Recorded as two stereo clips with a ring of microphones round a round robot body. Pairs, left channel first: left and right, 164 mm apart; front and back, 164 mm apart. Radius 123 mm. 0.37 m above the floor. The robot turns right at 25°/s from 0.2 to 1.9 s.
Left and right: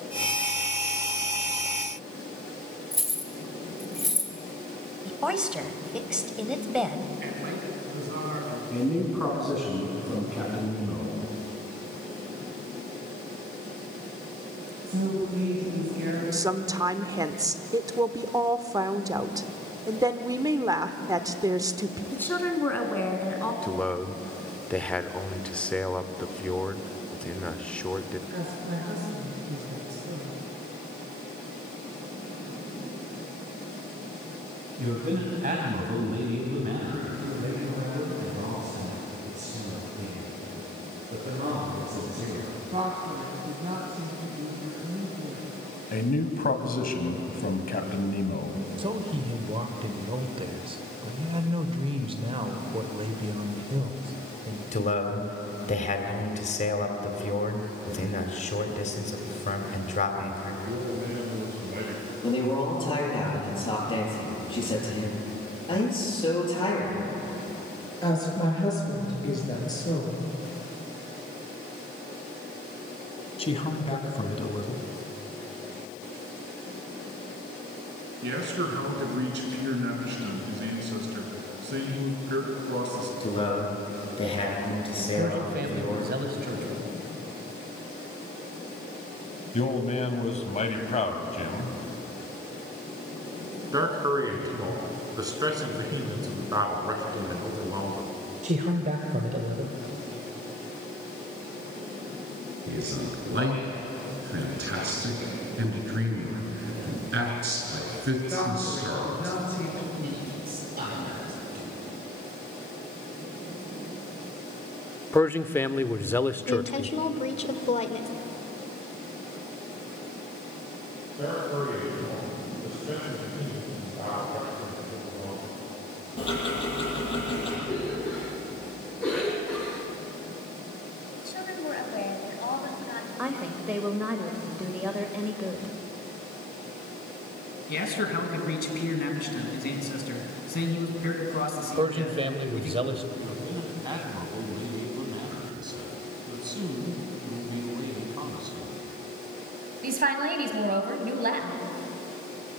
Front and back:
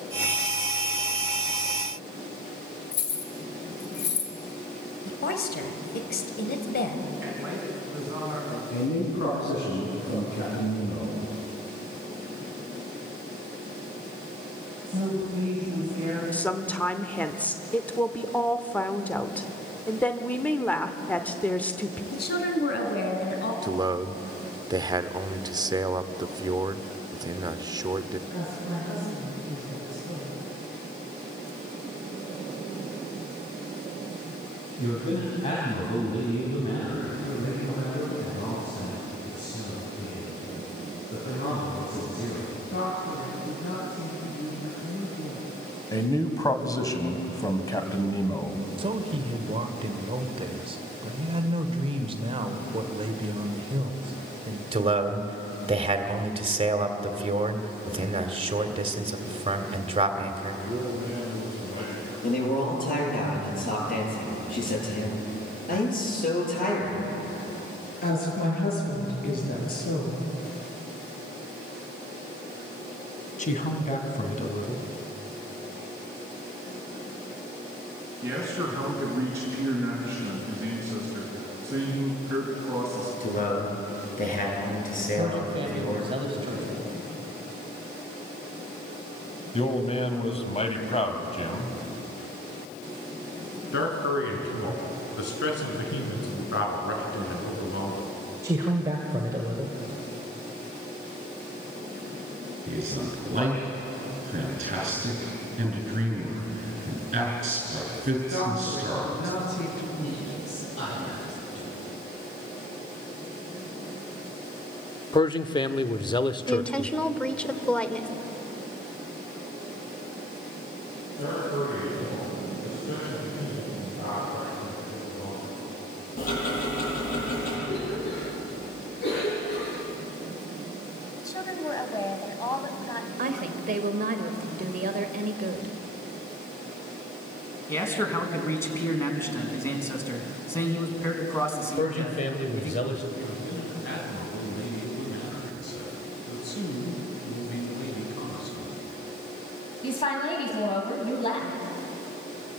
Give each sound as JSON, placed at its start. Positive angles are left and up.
{"t": 2.9, "sound": "keys jangling", "azimuth_deg": 0, "distance_m": 2.5}
{"t": 5.0, "sound": "a woman speaking", "azimuth_deg": -5, "distance_m": 2.5}
{"t": 7.2, "sound": "a man speaking", "azimuth_deg": -100, "distance_m": 4.0}
{"t": 8.7, "sound": "a man speaking", "azimuth_deg": 0, "distance_m": 4.0}
{"t": 14.9, "sound": "a woman speaking", "azimuth_deg": -115, "distance_m": 3.0}
{"t": 16.3, "sound": "a woman speaking", "azimuth_deg": -65, "distance_m": 1.0}
{"t": 22.1, "sound": "a woman speaking", "azimuth_deg": 10, "distance_m": 3.5}
{"t": 23.6, "sound": "a man speaking", "azimuth_deg": 165, "distance_m": 0.9}
{"t": 28.3, "sound": "a woman speaking", "azimuth_deg": -80, "distance_m": 6.5}
{"t": 34.8, "sound": "a man speaking", "azimuth_deg": -60, "distance_m": 3.0}
{"t": 37.2, "sound": "a man speaking", "azimuth_deg": -50, "distance_m": 6.5}
{"t": 42.7, "sound": "a woman speaking", "azimuth_deg": -40, "distance_m": 3.0}
{"t": 45.9, "sound": "a man speaking", "azimuth_deg": 65, "distance_m": 2.5}
{"t": 48.8, "sound": "a man speaking", "azimuth_deg": -135, "distance_m": 1.6}
{"t": 54.7, "sound": "a man speaking", "azimuth_deg": 130, "distance_m": 2.0}
{"t": 60.6, "sound": "a man speaking", "azimuth_deg": -65, "distance_m": 7.0}
{"t": 62.2, "sound": "a man speaking", "azimuth_deg": 30, "distance_m": 10.0}
{"t": 68.0, "sound": "a woman speaking", "azimuth_deg": 25, "distance_m": 9.0}
{"t": 73.4, "sound": "a man speaking", "azimuth_deg": 40, "distance_m": 3.0}
{"t": 78.2, "sound": "a man speaking", "azimuth_deg": -100, "distance_m": 4.5}
{"t": 83.2, "sound": "a man speaking", "azimuth_deg": 35, "distance_m": 7.0}
{"t": 85.2, "sound": "a man speaking", "azimuth_deg": -120, "distance_m": 2.0}
{"t": 89.5, "sound": "a man speaking", "azimuth_deg": 50, "distance_m": 3.0}
{"t": 93.7, "sound": "a man speaking", "azimuth_deg": -25, "distance_m": 4.5}
{"t": 98.4, "sound": "a man speaking", "azimuth_deg": -110, "distance_m": 1.8}
{"t": 102.7, "sound": "a man speaking", "azimuth_deg": -120, "distance_m": 6.0}
{"t": 108.3, "sound": "a woman speaking", "azimuth_deg": 15, "distance_m": 7.5}
{"t": 110.0, "sound": "a man speaking", "azimuth_deg": -60, "distance_m": 9.5}
{"t": 115.1, "sound": "a man speaking", "azimuth_deg": 25, "distance_m": 0.9}
{"t": 116.5, "sound": "a woman speaking", "azimuth_deg": 80, "distance_m": 1.6}
{"t": 121.2, "sound": "a man speaking", "azimuth_deg": -5, "distance_m": 9.5}
{"t": 126.2, "sound": "ticking", "azimuth_deg": 30, "distance_m": 9.5}
{"t": 127.7, "sound": "a cough", "azimuth_deg": 5, "distance_m": 5.5}
{"t": 131.2, "sound": "a woman speaking", "azimuth_deg": 65, "distance_m": 3.0}
{"t": 133.2, "sound": "a woman speaking", "azimuth_deg": -170, "distance_m": 1.6}
{"t": 137.7, "sound": "a man speaking", "azimuth_deg": 75, "distance_m": 4.0}
{"t": 141.8, "sound": "a man speaking", "azimuth_deg": -40, "distance_m": 2.0}
{"t": 143.2, "sound": "a man speaking", "azimuth_deg": -30, "distance_m": 4.0}
{"t": 149.8, "sound": "a woman speaking", "azimuth_deg": -65, "distance_m": 2.5}